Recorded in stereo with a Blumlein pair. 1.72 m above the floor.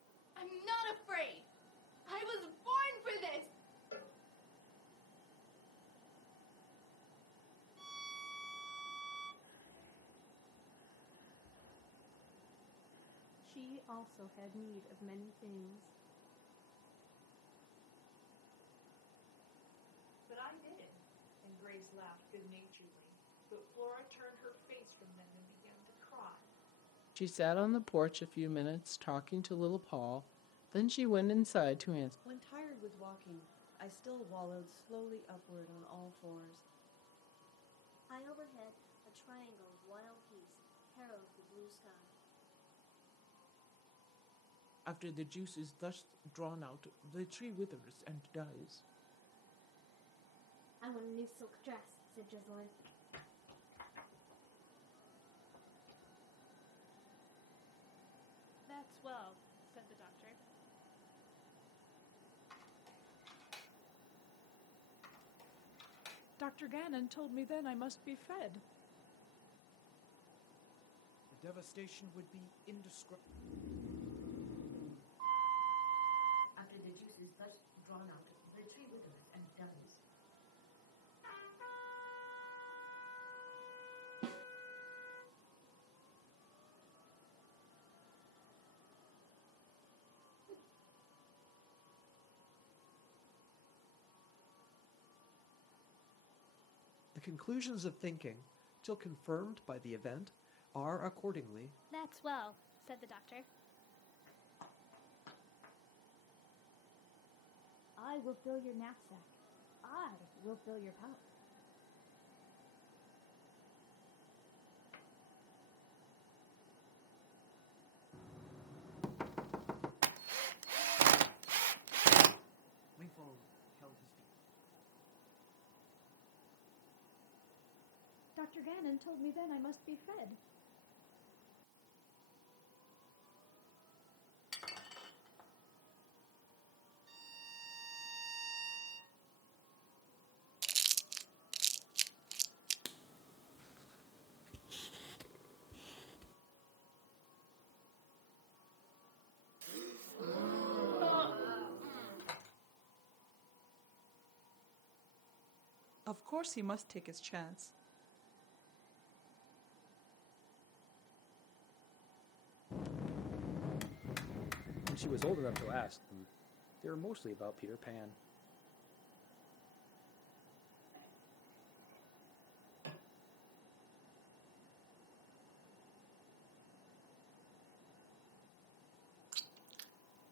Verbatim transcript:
I'm not afraid. I was born for this. She also had need of many things. But I did. And Grace laughed good-naturedly. But Flora turned her face from them and began to cry. She sat on the porch a few minutes, talking to little Paul. Then she went inside to answer. When tired with walking, I still wallowed slowly upward on all fours. High overhead, a triangle of wild geese harrowed the blue sky. After the juice is thus drawn out, the tree withers and dies. I want a new silk dress, said Jocelyn. That's well, said the doctor. Doctor Gannon told me then I must be fed. The devastation would be indescribable. After the juice is thus drawn out, the tree withers and dies. The conclusions of thinking, till confirmed by the event, are accordingly... That's well, said the doctor. I will fill your knapsack. I will fill your pouch. Wingfold held his feet. Doctor Gannon told me then I must be fed. Of course he must take his chance. When she was old enough to ask them, they were mostly about Peter Pan.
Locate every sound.
0.4 s a shout: 35° left, 2.5 m; by 3.5 s 15° right, 4 m
3.9 s a cowbell: 70° left, 3 m
7.8 s a violin: 5° right, 1.0 m
9.4 s whispering: 70° left, 4.5 m
13.4 s a woman speaking: 10° left, 1.4 m
20.3 s a woman speaking: 55° left, 6 m
27.2 s a woman speaking: 35° left, 0.6 m
32.2 s a woman speaking: 40° left, 2 m
38.1 s a woman speaking: 25° left, 3.5 m
44.9 s a woman speaking: straight ahead, 1.2 m
50.8 s a woman speaking: 35° right, 3.5 m
52.8 s footsteps: 70° left, 6 m
58.7 s a woman speaking: 20° left, 1.9 m
62.5 s a squeak: straight ahead, 4 m
65.0 s a squeak: 30° left, 5 m
66.4 s a woman speaking: 45° left, 0.7 m
71.3 s a man speaking: 40° left, 1.3 m
73.3 s snoring: 55° left, 6.5 m
75.2 s a flute: 50° right, 0.5 m
76.6 s a woman speaking: 65° left, 6.5 m
81.2 s a trumpet: 55° left, 5.5 m
84.2 s a snare drum: 35° right, 0.8 m
90.5 s a whoosh: 45° right, 1.4 m
97.2 s a man speaking: 15° left, 1.2 m
101.9 s a woman speaking: 20° left, 0.9 m
104.3 s footsteps: 50° left, 6.5 m
108.0 s a woman speaking: 45° left, 0.8 m
114.9 s a cupboard door: 65° left, 1.4 m
118.1 s knocking: straight ahead, 1.1 m
120.0 s a drill: 55° right, 0.8 m
123.0 s a man speaking: straight ahead, 1.7 m
128.4 s a woman speaking: 60° left, 0.6 m
134.5 s dishes clattering: 10° left, 4 m
137.1 s a violin: 35° right, 4 m
140.6 s chewing: 25° right, 0.5 m
142.8 s writing: 5° right, 0.8 m
149.6 s a gasp: 55° right, 1.4 m
152.2 s a door slam: 50° left, 5 m
156.1 s a woman speaking: 25° right, 0.9 m
162.7 s a bell: 20° left, 1.2 m
164.9 s a man speaking: 20° left, 0.8 m
170.9 s a clink: 70° right, 2.5 m
179.3 s chewing: 50° right, 0.8 m